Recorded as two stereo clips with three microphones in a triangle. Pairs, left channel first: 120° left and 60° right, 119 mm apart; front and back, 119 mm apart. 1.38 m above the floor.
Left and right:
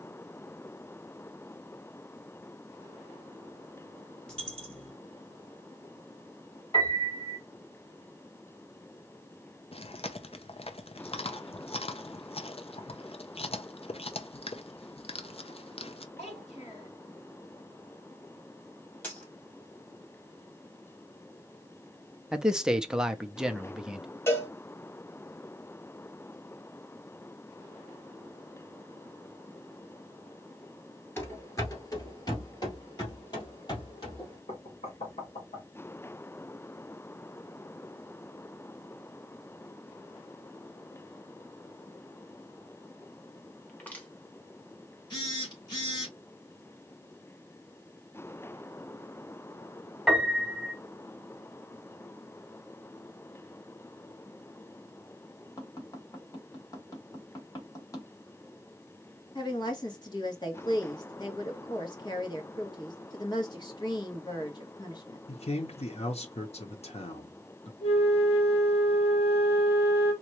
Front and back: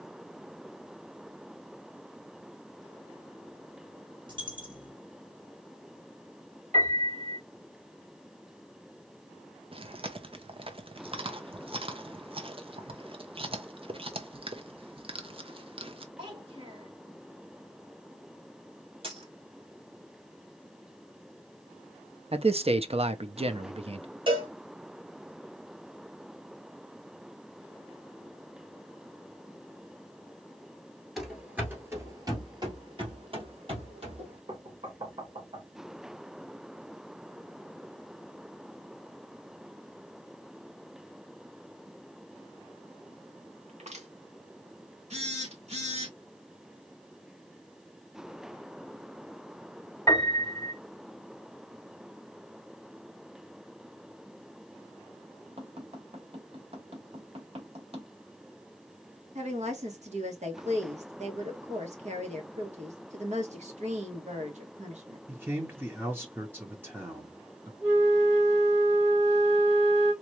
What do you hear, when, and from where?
4.3 s a dropped coin: 160° right, 1.6 m
6.7 s a piano: 170° left, 2.5 m
9.7 s chewing: 145° left, 0.5 m
16.2 s a child speaking: 140° left, 2.5 m
19.0 s a dropped coin: 170° right, 2 m
22.3 s a man speaking: 145° right, 0.5 m
24.3 s a cowbell: straight behind, 1.6 m
31.2 s running footsteps: 95° left, 1.4 m; by 34.4 s 165° left, 3 m
34.5 s knocking: 140° left, 1.7 m
43.7 s crushing: 165° right, 1.2 m
45.1 s a phone buzzing: 165° left, 2.0 m
50.1 s a piano: 25° left, 1.3 m
55.6 s tapping: 170° left, 1.6 m
59.4 s a woman speaking: 170° left, 1.2 m
65.3 s a man speaking: 110° left, 0.8 m
67.8 s a flute: 120° left, 1.1 m